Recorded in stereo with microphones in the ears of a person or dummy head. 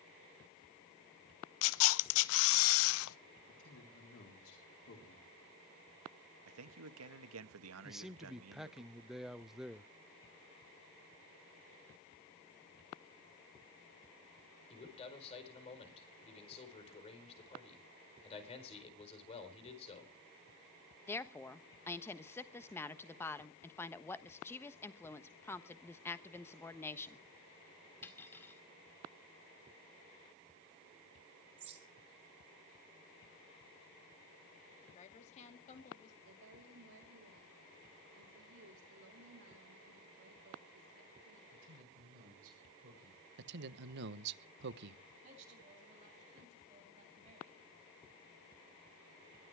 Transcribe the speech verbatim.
I thank you again and again for the honor He you seemed have to done be me. packing the day I was there. He whipped out of sight in a moment, leaving Silver to arrange the party, and I fancy it was as well he did so. Therefore, I intend to sift this matter to the bottom and find out what mischievous influence prompted this act of insubordination. The driver's hand fumbled with the dialing while he ran, and for years the lonely man and his gray goat was kept connected. Attendant Unknown's Pokey. Attendant Unknown's Pokey. Vegetables were left plentiful in that berry.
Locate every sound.
1.6 s a camera shutter: 75° left (ahead or behind), 0.7 m
3.5 s a man speaking: 65° left (ahead or behind), 3.5 m
6.5 s a man speaking: 80° right, 1.5 m
7.8 s a man speaking: 5° right (ahead or behind), 0.6 m
14.7 s a man speaking: 35° left (ahead or behind), 4.5 m
21.1 s a woman speaking: 15° left (ahead or behind), 1.2 m
28.0 s cutlery clinking: 15° left (ahead or behind), 2.0 m
31.6 s a bird: 35° right (ahead or behind), 2.5 m
34.8 s a woman speaking: 40° left (ahead or behind), 2.5 m
36.2 s a woman speaking: 75° right (ahead or behind), 3 m
41.5 s a man speaking: 45° right (ahead or behind), 7.5 m
43.4 s a man speaking: 60° right (ahead or behind), 1.1 m
45.2 s a woman speaking: 35° right (ahead or behind), 9.5 m